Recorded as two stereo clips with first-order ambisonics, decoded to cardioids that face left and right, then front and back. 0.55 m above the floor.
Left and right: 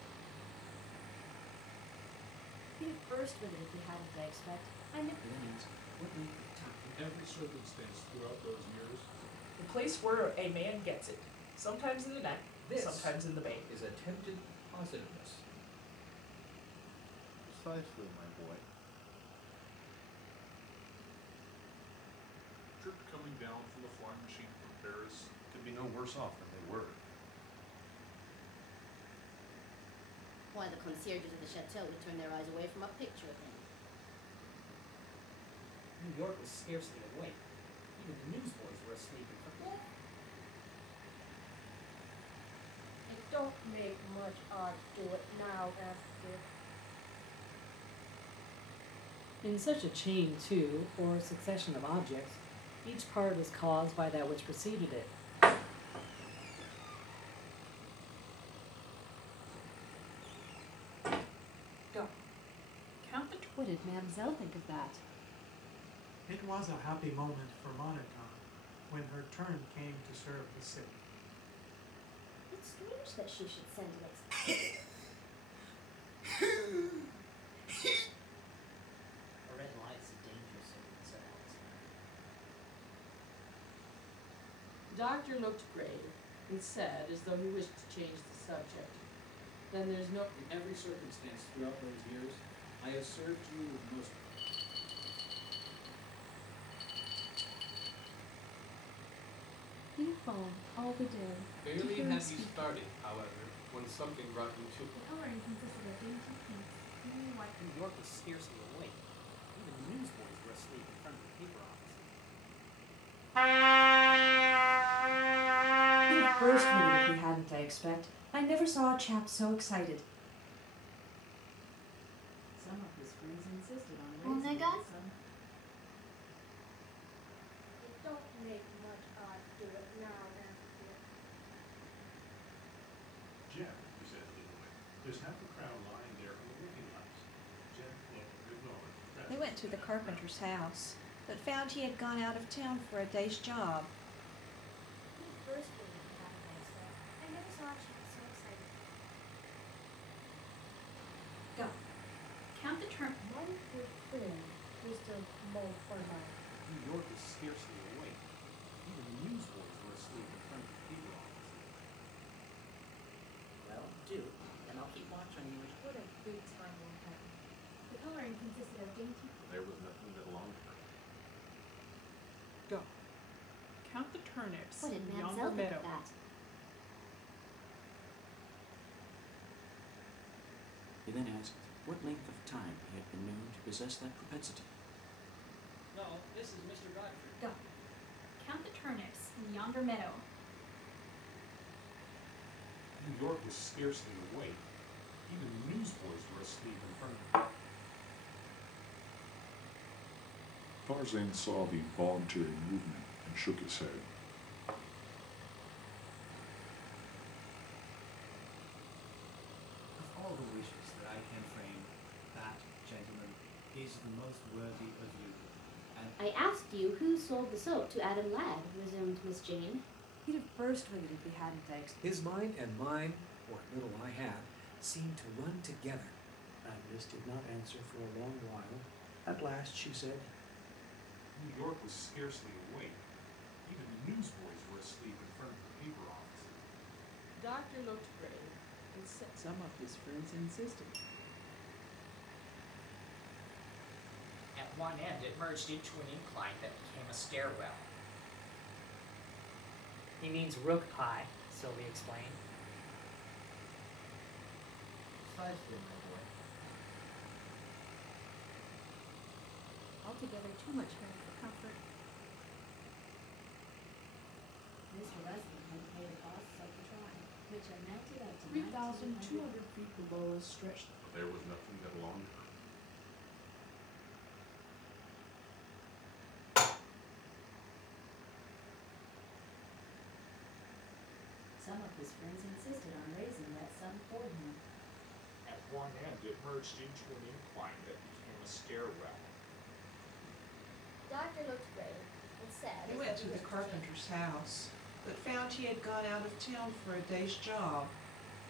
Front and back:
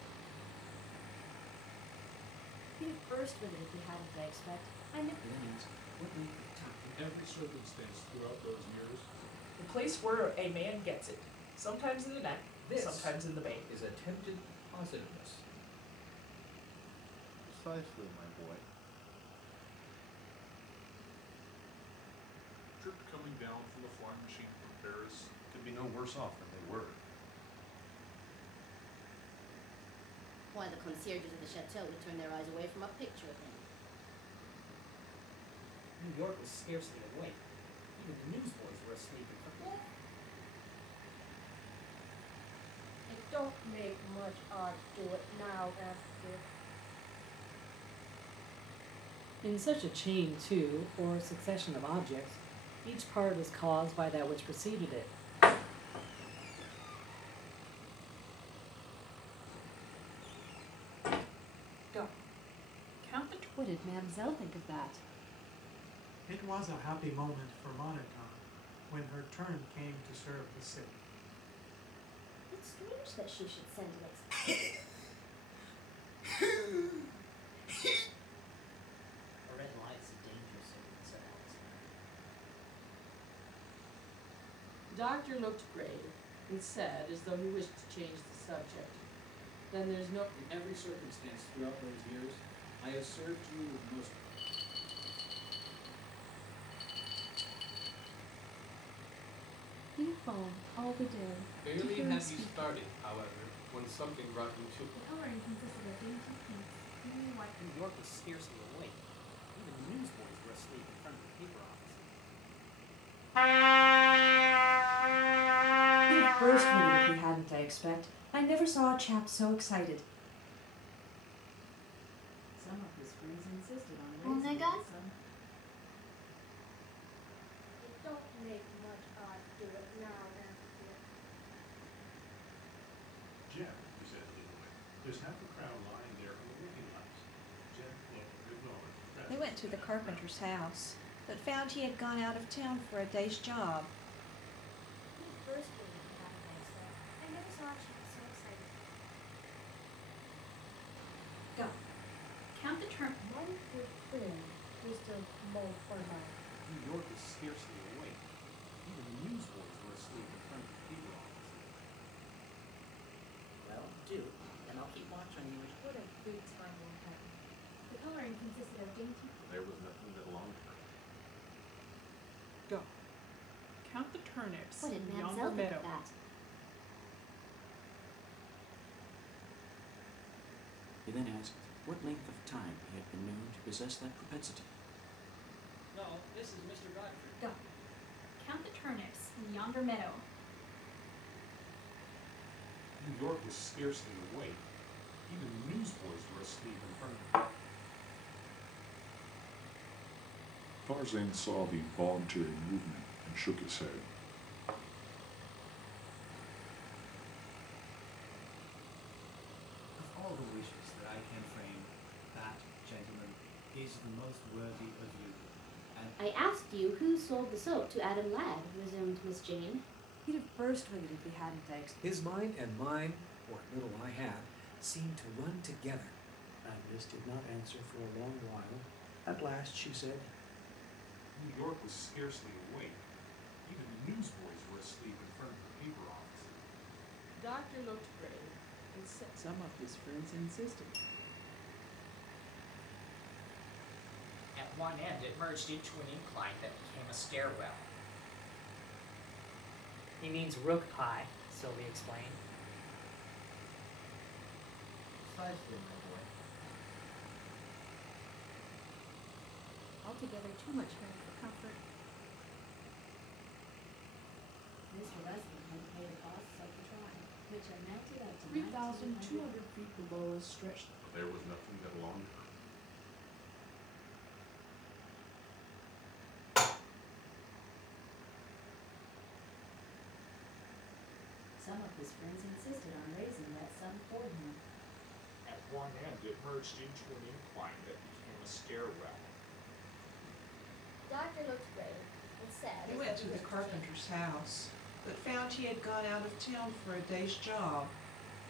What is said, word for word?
Be first with it if you hadn't, I expect. I know. Lance, what length of time? In every circumstance throughout those years. The place where a man gets it. Sometimes in the neck, this sometimes in the bank. Is attempted positiveness. Precisely, my boy. Trip coming down from the flying machine from Paris could be no worse off than they were. Why, the concierges of the chateau would turn their eyes away from a picture of him. New York was scarcely awake. Even the newsboys were asleep and forget. It don't make much odds to it now after. In such a chain, too, or succession of objects, each part is caused by that which preceded it. Go. Count the... What did Mademoiselle think of that? It was a happy moment for Monica when her turn came to serve the sick. It's strange that she should send it. A red light's a dangerous thing, said Alice. The doctor looked grave and sad, as though he wished to change the subject. Then there's no... In every circumstance throughout those years, I have served you with most... You phone all the day. Barely had we started, however, when something brought me to... The coloring consisted of dainty pinks, creamy white... New York was scarcely awake. Even the newsboys were asleep in front of the paper office. He burst with it if he hadn't, I expect. I never saw a chap so excited. Some of his friends insisted on raising Omega? Son. It don't make much odds to it now, after. Jim, he said to the boy, there's half a crowd lying there on the looking glass. Jim looked acknowledged. They went to the carpenter's house, but found he had gone out of town for a day's job. He first believed he had a nice day. I never saw a chap so excited. Go. Count the turn. One would think Mister Montparnasse. New York is scarcely awake. Even the newsboys were asleep in front of the paper office. Well, do, and I'll keep watch on you. What a good time we'll have. The coloring consisted of dainty... There was nothing that alarmed her. Go. Count the turnips. What did Mademoiselle think of that? He then asked what length of time he had been known to possess that propensity. No, this is Mister Godfrey. Go. Count the turnips in yonder meadow. New York was scarcely awake. Even the newsboys were asleep in front of him. Tarzan saw the involuntary movement and shook his head. Of all the wishes that I can frame, that, gentlemen, is the most worthy of you. I asked you who sold the soap to Adam Ladd, resumed Miss Jane. He'd have burst with it if he hadn't ex- His mind and mine, or little I had, seemed to run together. Agnes did not answer for a long while. At last she said, New York was scarcely awake. Even the newsboys were asleep in front of the paper office. The doctor looked grave and said some of his friends insisted. At one end, it merged into an incline that became a stairwell. He means rook pie, Sylvie explained. Precisely, my boy. Altogether too much room for comfort. Mister Leslie had to pay the costs of the trial, which amounted up to three thousand two hundred feet below us stretched. But there was nothing that alarmed her. Some of his friends insisted on raising that sum for him. At one end, it merged into an incline that became a stairwell. The doctor looked grave and sad. He went to the carpenter's house, but found he had gone out of town for a day's job.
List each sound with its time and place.
2.8 s a woman speaking: 30° right, 1.6 m
5.2 s a man speaking: straight ahead, 2.5 m
6.8 s a man speaking: 10° right, 3 m
9.6 s a woman speaking: 50° left, 1.4 m
12.6 s a man speaking: straight ahead, 2.5 m
17.5 s a man speaking: 125° left, 0.7 m
22.8 s a man speaking: 10° left, 1.4 m
25.5 s a man speaking: 60° right, 0.9 m
30.5 s a woman speaking: 125° left, 1.0 m
36.0 s a man speaking: 5° left, 2.5 m
39.6 s a child speaking: 65° left, 0.9 m
43.1 s a woman speaking: 85° left, 1.4 m
49.4 s a man speaking: 140° left, 0.9 m
55.4 s a door slam: 10° right, 0.7 m
61.9 s a woman speaking: 165° right, 1.1 m
63.6 s a woman speaking: 95° left, 0.7 m
66.3 s a man speaking: 50° left, 1.4 m
72.5 s a woman speaking: 45° left, 1.0 m
74.3 s a gasp: 40° right, 1.1 m
79.5 s a man speaking: straight ahead, 2.5 m
84.9 s a woman speaking: 145° left, 1.2 m
90.3 s a man speaking: 115° left, 1.5 m
94.2 s a rattle: 35° left, 0.6 m
100.0 s a woman speaking: 115° left, 0.6 m
101.6 s a man speaking: 30° left, 1.9 m
105.0 s a woman speaking: 10° right, 3.5 m
107.6 s a man speaking: 30° left, 0.7 m
113.3 s a trumpet: 20° right, 1.6 m
116.1 s a woman speaking: 20° right, 2.5 m
122.6 s a woman speaking: 15° right, 2.5 m
124.2 s a woman speaking: 70° right, 0.7 m
127.8 s a woman speaking: 15° left, 1.5 m
133.4 s a man speaking: 5° right, 4 m
139.3 s a woman speaking: 35° left, 0.7 m
145.2 s a woman speaking: 10° right, 2.5 m
151.6 s a woman speaking: 15° right, 2 m
153.2 s a woman speaking: straight ahead, 2.0 m
156.7 s a man speaking: 75° left, 0.7 m
163.6 s a man speaking: 10° left, 1.6 m
165.8 s a woman speaking: 5° left, 2 m
167.9 s a woman speaking: straight ahead, 3.5 m
169.4 s a man speaking: straight ahead, 3.5 m
172.7 s a woman speaking: 145° left, 0.7 m
174.8 s a woman speaking: 135° right, 0.7 m
181.1 s a man speaking: 130° right, 0.6 m
185.9 s a man speaking: 25° left, 1.6 m
187.4 s a woman speaking: 5° right, 2.5 m
193.0 s a man speaking: 115° left, 1.4 m
197.3 s a thud: 40° left, 1.1 m
200.9 s a man speaking: 115° left, 0.6 m
204.7 s a thud: 160° right, 0.7 m
210.0 s a man speaking: 5° right, 3 m
216.2 s a woman speaking: 160° left, 1.0 m
220.3 s a woman speaking: 110° right, 0.8 m
222.0 s a man speaking: 85° right, 0.7 m
226.6 s a man speaking: 15° left, 1.0 m
231.3 s a man speaking: 25° left, 2 m
237.4 s a woman speaking: 55° left, 0.8 m
239.4 s a woman speaking: 170° right, 0.6 m
240.9 s a clink: 15° right, 1.7 m
244.6 s a man speaking: 5° left, 4 m
250.2 s a man speaking: 10° left, 1.2 m
255.2 s a man speaking: 15° right, 3.5 m
260.0 s a woman speaking: 130° right, 0.8 m
264.9 s a woman speaking: 10° right, 3 m
268.5 s a woman speaking: 155° left, 1.4 m
271.0 s a man speaking: 15° right, 2.5 m
276.6 s dishes clattering: 65° left, 0.9 m
281.6 s a woman speaking: 10° right, 3 m
285.4 s a man speaking: 10° right, 3.5 m
291.0 s a woman speaking: 10° left, 2.5 m
292.9 s a woman speaking: 15° right, 3 m